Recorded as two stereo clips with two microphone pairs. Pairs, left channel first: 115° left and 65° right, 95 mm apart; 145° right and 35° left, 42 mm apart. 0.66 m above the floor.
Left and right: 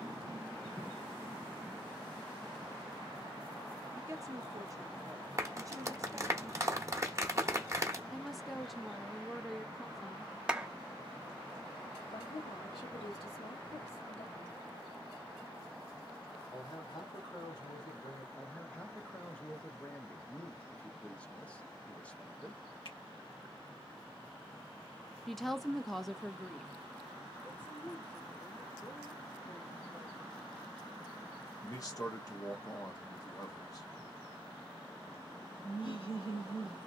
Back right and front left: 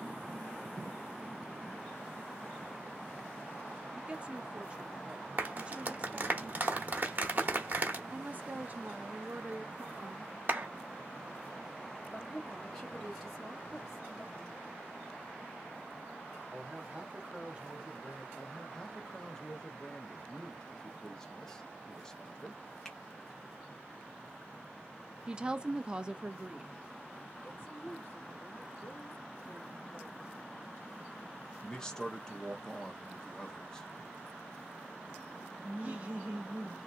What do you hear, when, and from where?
4.0 s a woman speaking: 20° right, 0.9 m
5.4 s a clap: 10° right, 0.9 m
8.1 s a woman speaking: 25° left, 0.6 m
10.5 s a clap: 10° left, 1.1 m
12.1 s a woman speaking: 125° left, 2.0 m
16.5 s a man speaking: 95° left, 2.5 m
18.4 s a man speaking: 165° left, 0.8 m
22.9 s a finger snap: 135° left, 1.6 m
25.3 s a woman speaking: 30° left, 0.5 m
27.4 s a woman speaking: 175° left, 1.6 m
31.6 s a man speaking: 145° left, 1.5 m
35.6 s laughter: 95° left, 1.7 m